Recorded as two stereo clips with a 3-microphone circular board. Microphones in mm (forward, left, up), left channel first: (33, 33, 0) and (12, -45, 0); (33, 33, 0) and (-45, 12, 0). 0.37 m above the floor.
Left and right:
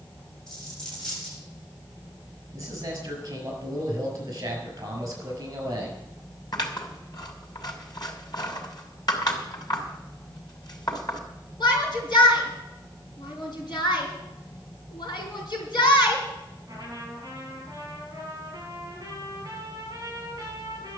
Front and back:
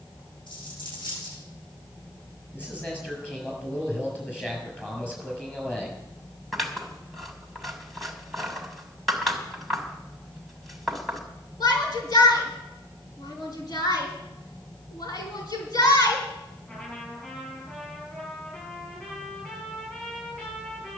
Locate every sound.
0.5 s a dropped coin: 10° right, 9.5 m
2.5 s a man speaking: 55° right, 6 m
6.5 s scissors: 100° left, 2.5 m
11.6 s a shout: 50° left, 5 m
16.7 s a trumpet: 60° right, 7.5 m